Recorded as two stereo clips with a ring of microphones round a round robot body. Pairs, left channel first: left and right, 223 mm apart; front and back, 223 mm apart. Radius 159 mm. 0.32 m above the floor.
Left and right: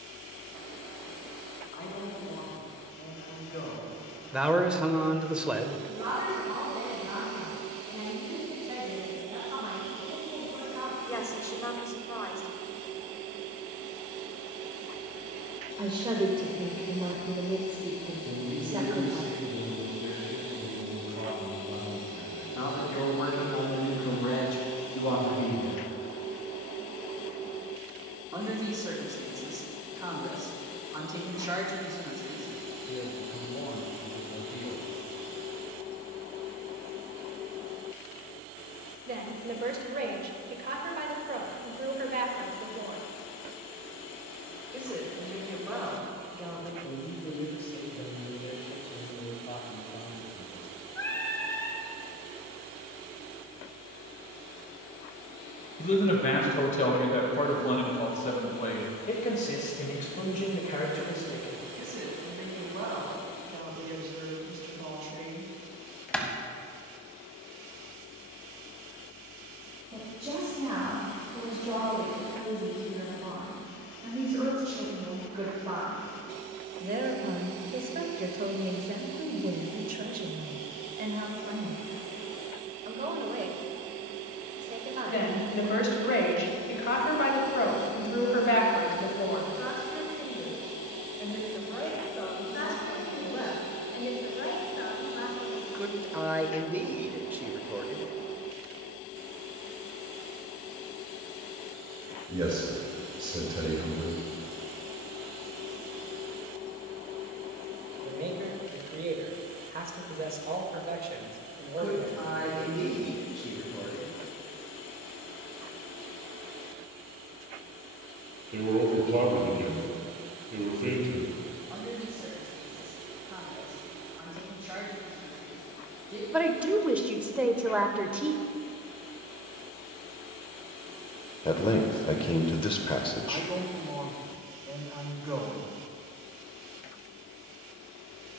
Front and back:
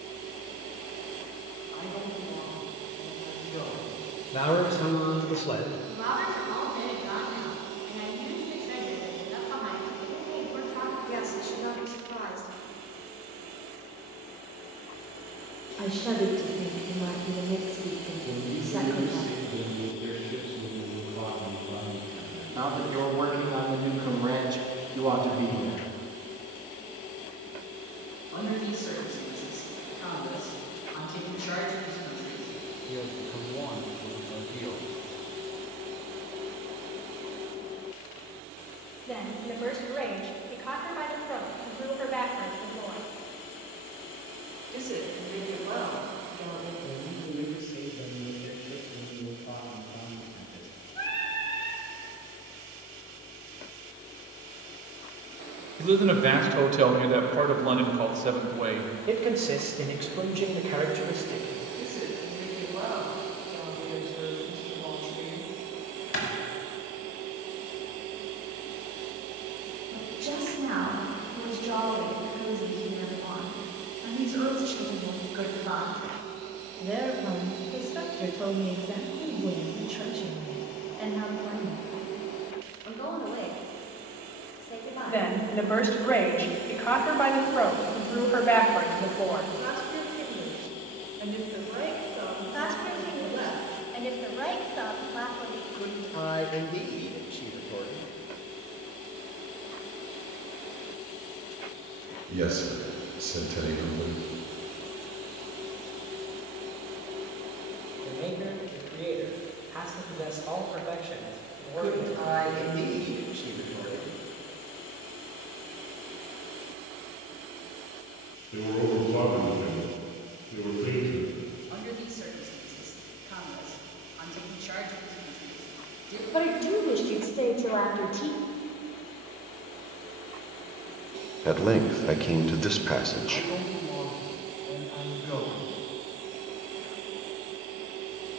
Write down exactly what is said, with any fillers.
Flowers hung on to the sled. I shuddered to think he might be the next victim, the Maybe it was safer sacrifice. to leave their ships with the new cargo without attending. Now that you're working on the Newcomb Ranch, you ought to be there. Under these circumstances, Congress, I'm taking charge of these countries. We have become one among our fields. Then, in a burst of rage, he caught her by the throat and threw her backward to the floor. Is it? You're doing it well. Well, we believe to save them with their ships when we were caught in the bounty hunters. He lives in a vast hotel near that part of London called Seventh Way. It consists in expunging the characteristic. Is it? You're doing it well. Shall we observe Mister Ballsby? Just now, it was jolly and cozy here upon, and these earth children good fun. Thereupon, the spectre told me exactly where the treasure lay, and how to find it. I'm going away. Say goodbye. Then, in a burst of rage, he caught her by the throat and threw her backward to the floor. Clasp your fingers, and if the right thumb clasp your fingers, the left, and if the right thumb clasp on the couldn't I indeed, she retorted. Yes, sir, said Teddy humbly. The maker, the creator, has to possess all perfections in order Couldn't to... I indeed, she retorted. They were overpowered again. They were fainting. Under these circumstances, Congress, I'm taking charge of these countries. Did... But I do wish you'd stay till after tea. At length I came to this passage. I don't want to, and I'm going.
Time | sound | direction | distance
1.7 | a man speaking | 60° left | 3.5 m
4.3 | a man speaking | 10° right | 0.9 m
5.9 | a woman speaking | 160° right | 3 m
11.0 | a woman speaking | 20° left | 1.9 m
15.8 | a woman speaking | 85° right | 1.0 m
18.2 | a man speaking | 140° right | 2.5 m
22.6 | a man speaking | 110° left | 2.5 m
28.3 | a man speaking | 15° right | 3.5 m
32.9 | a man speaking | 75° left | 1.0 m
39.1 | a woman speaking | 85° right | 1.4 m
44.7 | a woman speaking | 170° right | 1.7 m
46.8 | a man speaking | 35° left | 2.5 m
51.0 | singing | 30° left | 1.3 m
55.8 | a man speaking | 135° left | 1.3 m
59.1 | a man speaking | 130° left | 1.4 m
61.8 | a woman speaking | 110° right | 2.5 m
66.1 | a clap | 5° left | 2.0 m
69.9 | a woman speaking | 155° right | 2 m
76.8 | a woman speaking | 95° right | 1.1 m
82.8 | a woman speaking | 50° right | 1.3 m
85.1 | a woman speaking | 80° left | 2.0 m
89.6 | a woman speaking | 165° left | 1.5 m
92.5 | a woman speaking | 85° left | 2 m
95.7 | a man speaking | 20° right | 0.9 m
102.3 | a man speaking | 155° right | 2 m
108.0 | a man speaking | 95° right | 1.4 m
111.8 | a man speaking | straight behind | 2 m
118.5 | a man speaking | 45° right | 3.5 m
121.7 | a man speaking | 170° right | 2 m
126.3 | a woman speaking | 10° right | 0.9 m
131.4 | a man speaking | 85° left | 0.9 m
133.3 | a man speaking | 50° right | 1.4 m